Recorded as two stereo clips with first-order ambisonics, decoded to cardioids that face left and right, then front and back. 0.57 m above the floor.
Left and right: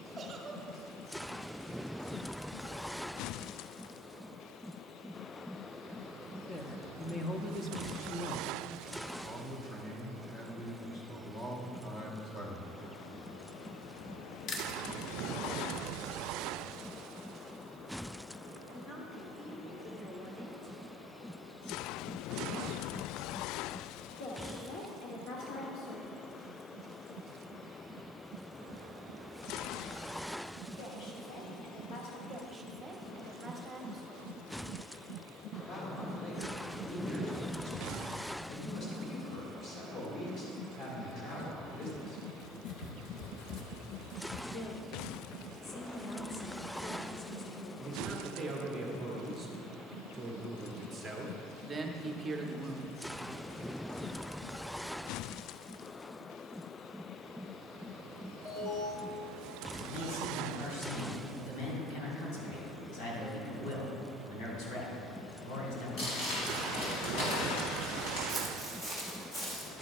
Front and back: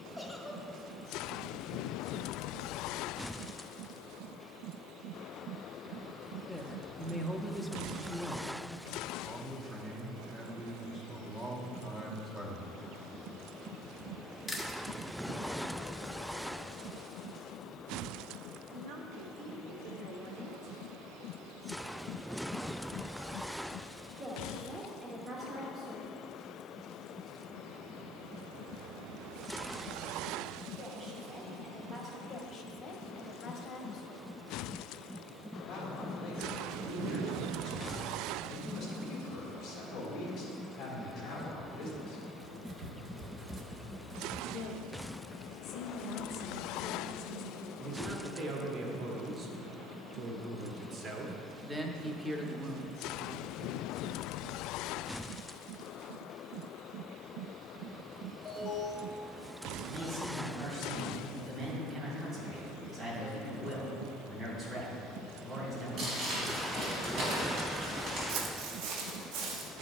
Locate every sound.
0.2 s a giggle: 75° right, 0.7 m
6.5 s a man speaking: 90° left, 0.6 m
9.2 s a man speaking: 105° left, 1.4 m
14.5 s chewing: 80° left, 0.9 m
18.7 s a woman speaking: 165° left, 1.2 m
24.2 s a woman speaking: 110° left, 1.2 m
30.8 s a woman speaking: 115° left, 2.5 m
32.3 s a woman speaking: 25° right, 1.0 m
35.6 s a man speaking: 45° left, 3 m
42.4 s writing: 120° left, 1.0 m
44.5 s a woman speaking: 40° left, 1.2 m
47.8 s a man speaking: 170° right, 1.3 m
51.6 s a man speaking: 115° right, 0.7 m
58.5 s an alarm: 65° left, 2.5 m
59.8 s a man speaking: 110° left, 3.5 m
66.0 s crumpling: 125° left, 3.5 m
68.3 s footsteps: 175° left, 1.5 m; by 69.7 s 155° left, 2.5 m